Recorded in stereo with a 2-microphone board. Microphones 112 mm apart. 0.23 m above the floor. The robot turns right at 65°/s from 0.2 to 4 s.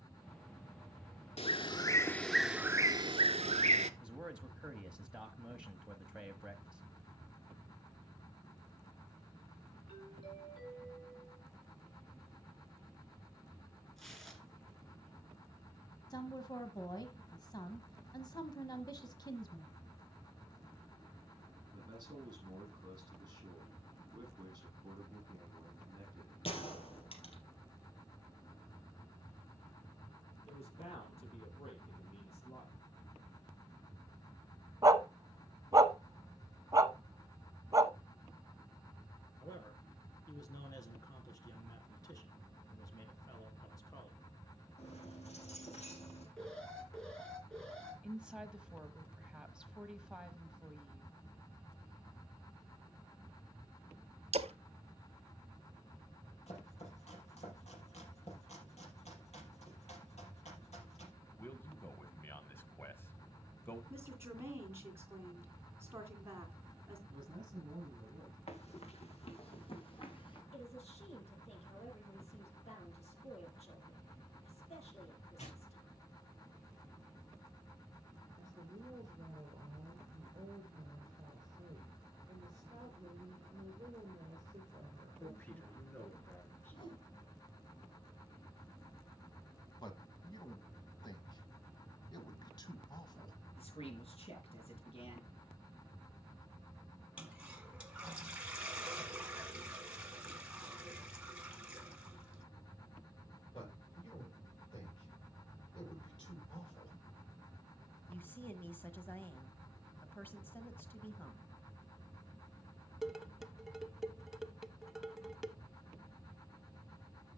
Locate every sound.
1.4 s a bird: 115° left, 0.7 m; by 3.9 s 80° right, 0.7 m
4.0 s a man speaking: 10° right (ahead or behind), 1.0 m
9.9 s a doorbell: 45° left (ahead or behind), 4 m
14.0 s tearing paper: centre (ahead or behind), 3.5 m
16.1 s a woman speaking: 35° left (ahead or behind), 1.2 m
21.7 s a man speaking: 35° right (ahead or behind), 6.5 m
26.4 s a gunshot: 60° left (ahead or behind), 3 m
30.5 s a man speaking: 70° left (ahead or behind), 5 m
34.8 s a dog barking: 30° right (ahead or behind), 0.8 m
39.4 s a man speaking: 30° left (ahead or behind), 2.5 m
44.8 s keys jangling: 75° left (ahead or behind), 6 m
46.4 s an alarm: 5° left (ahead or behind), 3.5 m
48.0 s a woman speaking: 10° right (ahead or behind), 1.2 m
54.3 s a splash: 70° right (ahead or behind), 0.8 m
56.5 s chopping: 80° left, 5 m
61.4 s a man speaking: 20° left (ahead or behind), 1.0 m
63.9 s a woman speaking: 25° right (ahead or behind), 3 m
67.1 s a man speaking: 35° right (ahead or behind), 5.5 m
68.5 s running footsteps: 75° left (ahead or behind), 2.5 m; by 70.4 s 50° left (ahead or behind), 3 m
70.5 s a woman speaking: 70° left (ahead or behind), 6.5 m
75.4 s tearing paper: 85° left, 3.5 m
78.4 s a woman speaking: 35° right (ahead or behind), 3 m
85.2 s a man speaking: 15° left (ahead or behind), 3.5 m
86.7 s a whoosh: 45° left (ahead or behind), 2 m
89.8 s a man speaking: 40° left (ahead or behind), 1.7 m
93.6 s a man speaking: 60° left (ahead or behind), 4 m
97.2 s a toilet flushing: 10° right (ahead or behind), 1.2 m
103.5 s a man speaking: 45° left (ahead or behind), 6.5 m
108.1 s a woman speaking: 15° left (ahead or behind), 1.3 m
113.0 s dishes clattering: 5° right (ahead or behind), 0.7 m